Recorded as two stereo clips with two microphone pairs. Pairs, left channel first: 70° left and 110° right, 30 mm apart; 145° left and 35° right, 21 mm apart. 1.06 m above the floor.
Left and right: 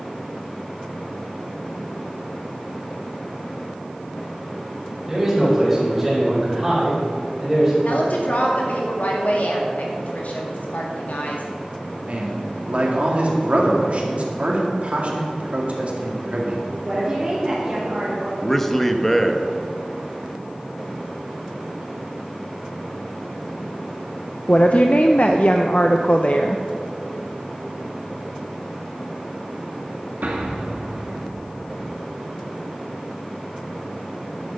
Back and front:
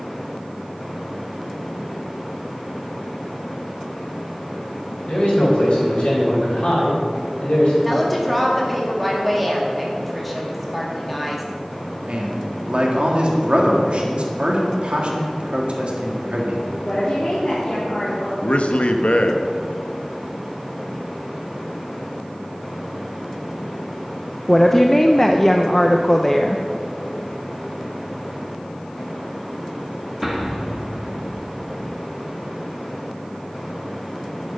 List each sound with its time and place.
5.1 s a man speaking: 165° left, 4.5 m
7.8 s a woman speaking: 55° left, 2 m
12.1 s a man speaking: 70° right, 1.8 m
16.8 s a woman speaking: 170° right, 2.5 m
18.4 s a man speaking: 150° left, 0.9 m
24.5 s a woman speaking: 70° left, 0.5 m
30.2 s an explosion: 115° right, 1.8 m